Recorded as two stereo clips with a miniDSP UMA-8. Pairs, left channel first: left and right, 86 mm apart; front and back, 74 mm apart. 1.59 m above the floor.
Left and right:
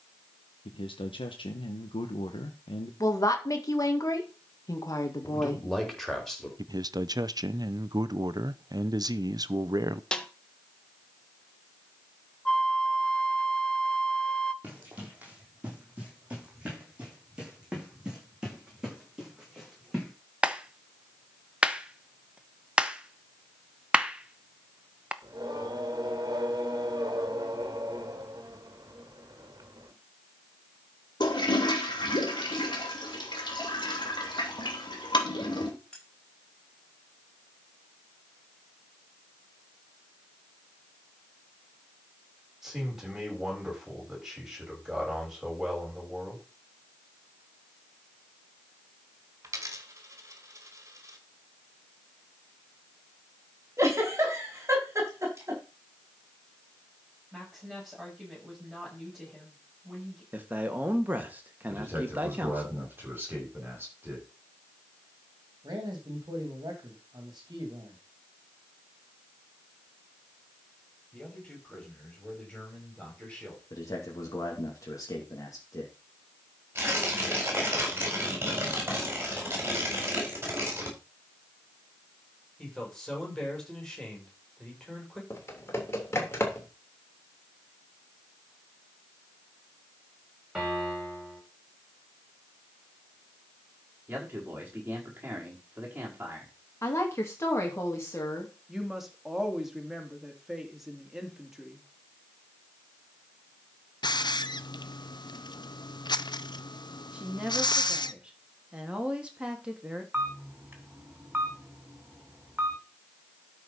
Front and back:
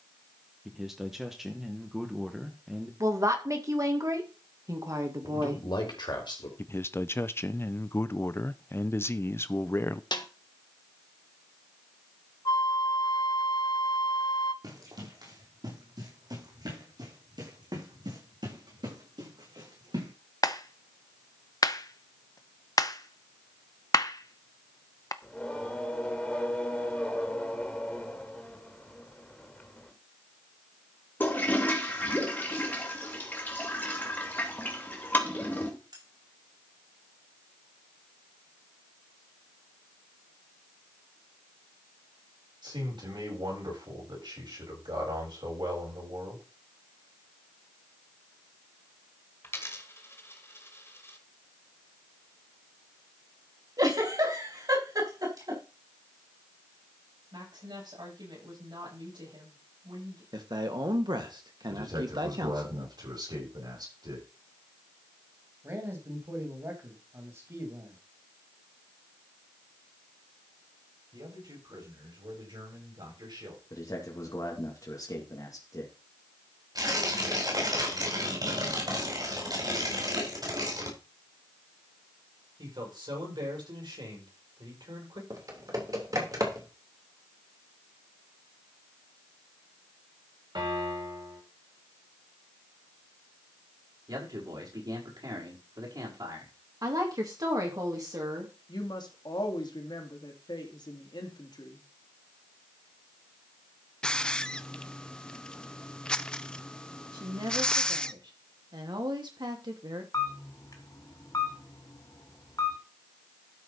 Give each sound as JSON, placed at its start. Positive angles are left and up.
{"t": 0.7, "sound": "a man speaking", "azimuth_deg": 95, "distance_m": 1.3}
{"t": 3.0, "sound": "a woman speaking", "azimuth_deg": 140, "distance_m": 2.0}
{"t": 5.2, "sound": "a man speaking", "azimuth_deg": 5, "distance_m": 4.0}
{"t": 6.6, "sound": "a man speaking", "azimuth_deg": -55, "distance_m": 0.7}
{"t": 10.1, "sound": "a snare drum", "azimuth_deg": 10, "distance_m": 1.3}
{"t": 12.4, "sound": "a flute", "azimuth_deg": 10, "distance_m": 0.7}
{"t": 14.6, "sound": "running footsteps", "azimuth_deg": -160, "distance_m": 4.5}
{"t": 20.4, "sound": "a clap", "azimuth_deg": -15, "distance_m": 0.9}
{"t": 25.2, "sound": "singing", "azimuth_deg": -70, "distance_m": 1.8}
{"t": 31.2, "sound": "a toilet flushing", "azimuth_deg": 65, "distance_m": 3.0}
{"t": 35.9, "sound": "cutlery clinking", "azimuth_deg": 170, "distance_m": 5.0}
{"t": 42.6, "sound": "a man speaking", "azimuth_deg": -175, "distance_m": 7.5}
{"t": 49.4, "sound": "a dropped coin", "azimuth_deg": -45, "distance_m": 2.0}
{"t": 53.8, "sound": "a giggle", "azimuth_deg": -145, "distance_m": 4.5}
{"t": 57.3, "sound": "a woman speaking", "azimuth_deg": 180, "distance_m": 7.0}
{"t": 60.3, "sound": "a man speaking", "azimuth_deg": -160, "distance_m": 2.0}
{"t": 61.7, "sound": "a man speaking", "azimuth_deg": -155, "distance_m": 6.0}
{"t": 65.6, "sound": "a man speaking", "azimuth_deg": -135, "distance_m": 2.5}
{"t": 71.1, "sound": "a man speaking", "azimuth_deg": 170, "distance_m": 6.5}
{"t": 73.7, "sound": "a man speaking", "azimuth_deg": 40, "distance_m": 2.5}
{"t": 76.8, "sound": "tearing paper", "azimuth_deg": -155, "distance_m": 4.5}
{"t": 82.6, "sound": "a man speaking", "azimuth_deg": 175, "distance_m": 6.5}
{"t": 85.3, "sound": "typing on a keyboard", "azimuth_deg": 150, "distance_m": 3.0}
{"t": 90.5, "sound": "a piano", "azimuth_deg": -170, "distance_m": 7.5}
{"t": 94.1, "sound": "a man speaking", "azimuth_deg": -160, "distance_m": 5.0}
{"t": 96.8, "sound": "a woman speaking", "azimuth_deg": 150, "distance_m": 2.5}
{"t": 98.7, "sound": "a woman speaking", "azimuth_deg": -5, "distance_m": 2.5}
{"t": 104.0, "sound": "a hiss", "azimuth_deg": 80, "distance_m": 0.5}
{"t": 107.1, "sound": "a woman speaking", "azimuth_deg": -170, "distance_m": 2.5}
{"t": 110.1, "sound": "a camera shutter", "azimuth_deg": -25, "distance_m": 2.5}